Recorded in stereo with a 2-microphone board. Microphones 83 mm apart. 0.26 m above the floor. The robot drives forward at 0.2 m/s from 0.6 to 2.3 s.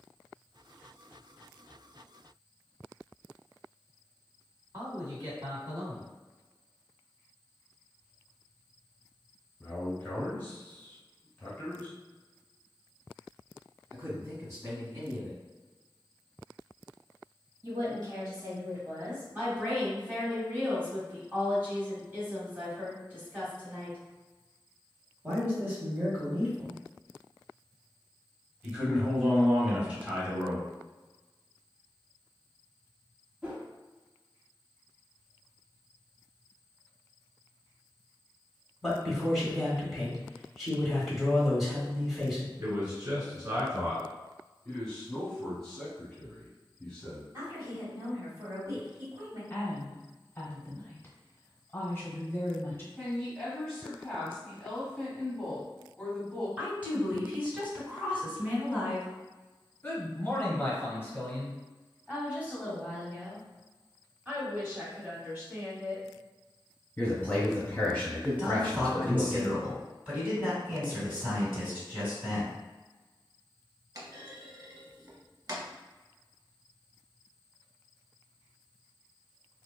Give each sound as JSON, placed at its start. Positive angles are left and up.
{"t": 4.7, "sound": "a man speaking", "side_deg": -45, "distance_m": 1.9}
{"t": 9.6, "sound": "a man speaking", "side_deg": 20, "distance_m": 1.4}
{"t": 13.9, "sound": "a man speaking", "side_deg": -40, "distance_m": 1.9}
{"t": 17.6, "sound": "a woman speaking", "side_deg": -45, "distance_m": 1.6}
{"t": 19.3, "sound": "a woman speaking", "side_deg": -25, "distance_m": 1.9}
{"t": 25.2, "sound": "a man speaking", "side_deg": -25, "distance_m": 1.1}
{"t": 28.6, "sound": "a man speaking", "side_deg": -15, "distance_m": 0.9}
{"t": 33.4, "sound": "a whoosh", "side_deg": -20, "distance_m": 0.8}
{"t": 38.8, "sound": "a man speaking", "side_deg": 0, "distance_m": 1.0}
{"t": 42.6, "sound": "a man speaking", "side_deg": -45, "distance_m": 1.7}
{"t": 44.6, "sound": "a man speaking", "side_deg": 0, "distance_m": 1.8}
{"t": 47.3, "sound": "a woman speaking", "side_deg": -40, "distance_m": 1.7}
{"t": 49.5, "sound": "a woman speaking", "side_deg": 25, "distance_m": 1.0}
{"t": 53.0, "sound": "a woman speaking", "side_deg": 10, "distance_m": 1.4}
{"t": 56.6, "sound": "a woman speaking", "side_deg": -15, "distance_m": 1.8}
{"t": 59.8, "sound": "a man speaking", "side_deg": 25, "distance_m": 1.1}
{"t": 62.1, "sound": "a woman speaking", "side_deg": -15, "distance_m": 1.2}
{"t": 64.2, "sound": "a woman speaking", "side_deg": -20, "distance_m": 1.4}
{"t": 67.0, "sound": "a man speaking", "side_deg": 20, "distance_m": 1.4}
{"t": 68.4, "sound": "a man speaking", "side_deg": -20, "distance_m": 1.6}
{"t": 74.0, "sound": "a clunk", "side_deg": -50, "distance_m": 0.6}